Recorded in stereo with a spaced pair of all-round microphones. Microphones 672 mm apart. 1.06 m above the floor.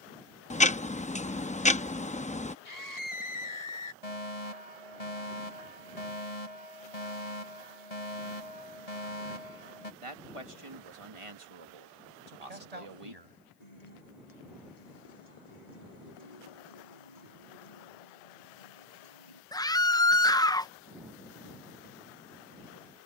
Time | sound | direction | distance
0.5 | ticking | 10° left (ahead or behind) | ?
2.6 | a scream | 80° left | ?
4.0 | a fire alarm | 65° left (ahead or behind) | ?
10.0 | a man speaking | 50° right (ahead or behind) | ?
12.3 | a man speaking | 65° right (ahead or behind) | ?
13.6 | a guitar | 80° left | ?
19.5 | a scream | 5° left (ahead or behind) | ?